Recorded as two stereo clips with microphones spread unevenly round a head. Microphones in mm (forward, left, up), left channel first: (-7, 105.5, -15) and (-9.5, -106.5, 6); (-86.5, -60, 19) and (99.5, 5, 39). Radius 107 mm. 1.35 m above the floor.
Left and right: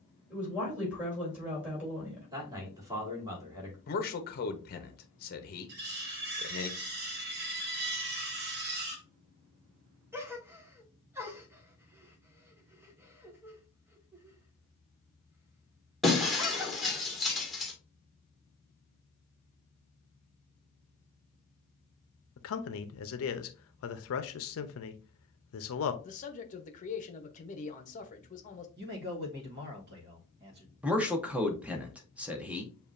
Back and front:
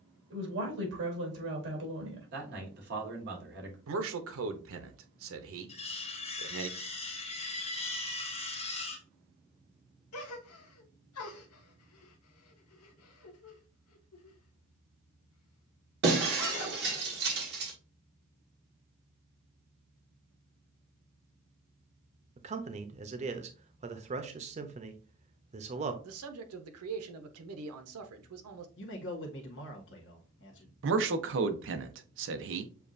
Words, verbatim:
It was widely prevalent throughout Babylonia. That night, the father and mother had a commercial code pennant, said he. And then he... accompanied, as it is, by the thrush's symphony, this alone. The subject of the creation of a committee on suffrage was almost... You may go with me tomorrow, Plato answered. Commercial code pennant, said he.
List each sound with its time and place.
0.3 s a woman speaking: 5° right, 3 m
2.3 s a man speaking: 15° right, 1.7 m
3.9 s a man speaking: 45° left, 0.7 m
5.7 s cutlery clinking: 100° right, 1.1 m
10.1 s a gasp: 165° right, 0.9 m
16.0 s breaking glass: 5° right, 1.6 m
22.4 s a man speaking: 80° left, 0.6 m
26.0 s a man speaking: 35° left, 0.8 m
28.8 s a man speaking: 135° right, 1.4 m
30.8 s a man speaking: 5° right, 0.7 m